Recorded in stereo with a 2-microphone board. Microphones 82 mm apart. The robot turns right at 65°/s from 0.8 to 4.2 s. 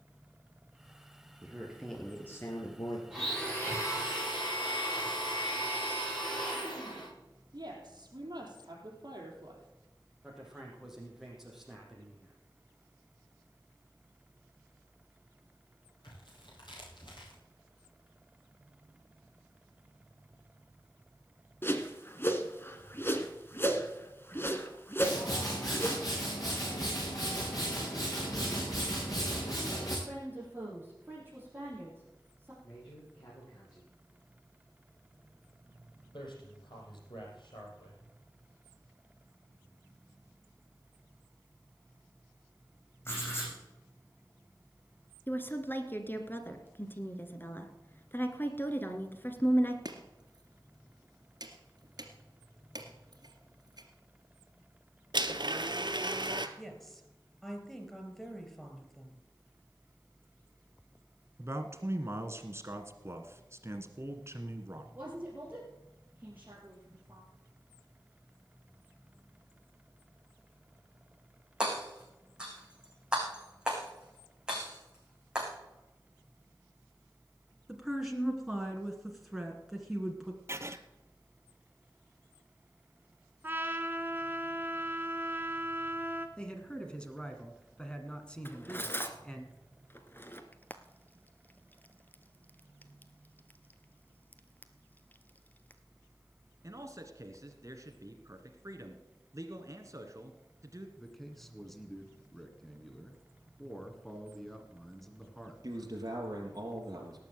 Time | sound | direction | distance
1.4 | a man speaking | 30° right | 2.5 m
3.1 | a blender | 10° right | 10 m
7.5 | a woman speaking | 55° right (ahead or behind) | 4 m
10.2 | a man speaking | 5° right (ahead or behind) | 5 m
16.0 | tearing paper | 65° left (ahead or behind) | 7 m
21.6 | a whoosh | 30° left (ahead or behind) | 1.3 m
25.0 | a whoosh | 50° left (ahead or behind) | 5 m
30.1 | a woman speaking | 25° right (ahead or behind) | 5 m
32.6 | a man speaking | 55° left (ahead or behind) | 8.5 m
36.1 | a man speaking | 70° left (ahead or behind) | 5.5 m
43.0 | writing | 35° left (ahead or behind) | 8 m
45.3 | a woman speaking | 25° left (ahead or behind) | 1.6 m
49.9 | chopping | 55° right (ahead or behind) | 2 m
55.1 | a blender | 70° right (ahead or behind) | 1.0 m
56.6 | a woman speaking | 5° left (ahead or behind) | 3 m
61.4 | a man speaking | 35° right (ahead or behind) | 1.5 m
65.0 | a woman speaking | 25° right (ahead or behind) | 3 m
71.6 | hammering | 10° right (ahead or behind) | 5.5 m
77.7 | a woman speaking | 5° right (ahead or behind) | 1.6 m
80.5 | writing | 35° right (ahead or behind) | 0.9 m
83.4 | a trumpet | 25° right (ahead or behind) | 0.9 m
86.4 | a man speaking | 10° left (ahead or behind) | 1.5 m
88.5 | cutlery clinking | 25° left (ahead or behind) | 1.2 m
90.5 | frying | 20° left (ahead or behind) | 0.7 m
96.6 | a man speaking | 40° right (ahead or behind) | 1.4 m
101.0 | a man speaking | 5° left (ahead or behind) | 1.8 m
105.6 | a man speaking | 45° right (ahead or behind) | 3.5 m